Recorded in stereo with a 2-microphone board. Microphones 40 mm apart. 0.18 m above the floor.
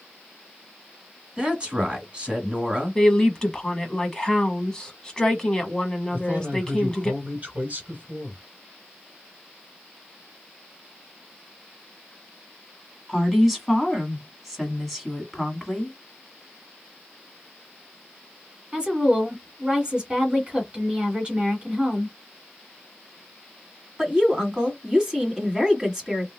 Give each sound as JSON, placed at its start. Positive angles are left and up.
{"t": 1.4, "sound": "a woman speaking", "side_deg": -25, "distance_m": 1.3}
{"t": 3.0, "sound": "a woman speaking", "side_deg": 20, "distance_m": 1.0}
{"t": 6.1, "sound": "a man speaking", "side_deg": -40, "distance_m": 1.5}
{"t": 13.1, "sound": "a woman speaking", "side_deg": 0, "distance_m": 1.3}
{"t": 18.7, "sound": "a woman speaking", "side_deg": -25, "distance_m": 1.7}
{"t": 24.0, "sound": "a woman speaking", "side_deg": -10, "distance_m": 1.5}